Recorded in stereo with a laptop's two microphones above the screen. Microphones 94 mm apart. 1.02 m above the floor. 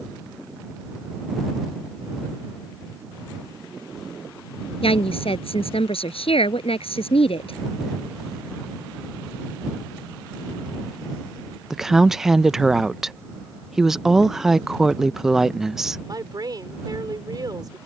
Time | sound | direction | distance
4.8 | a woman speaking | 90° left | ?
11.7 | a woman speaking | 5° right (ahead or behind) | ?
16.1 | a woman speaking | 45° right (ahead or behind) | ?